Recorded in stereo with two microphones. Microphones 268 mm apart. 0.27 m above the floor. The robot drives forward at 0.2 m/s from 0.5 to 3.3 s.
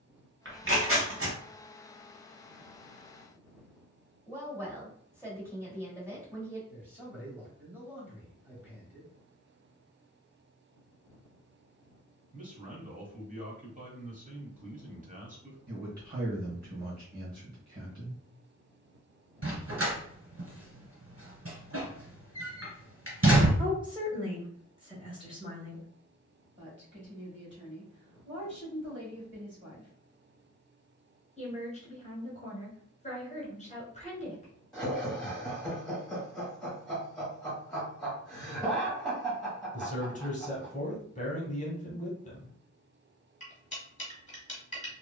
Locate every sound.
0.5 s tearing paper: 45° right (ahead or behind), 1.1 m; by 1.4 s 55° right (ahead or behind), 1.0 m
4.3 s a woman speaking: 10° right (ahead or behind), 1.5 m
6.7 s a man speaking: 5° right (ahead or behind), 1.4 m
12.3 s a man speaking: 30° right (ahead or behind), 1.2 m
15.7 s a man speaking: 35° right (ahead or behind), 1.0 m
19.4 s a dog barking: 65° right (ahead or behind), 1.5 m
23.6 s a woman speaking: 15° right (ahead or behind), 1.4 m
26.6 s a woman speaking: 40° right (ahead or behind), 1.6 m
31.4 s a woman speaking: 25° left (ahead or behind), 1.4 m
34.7 s laughter: centre (ahead or behind), 1.7 m
39.7 s a man speaking: 25° left (ahead or behind), 1.1 m
43.4 s cutlery clinking: 25° left (ahead or behind), 1.2 m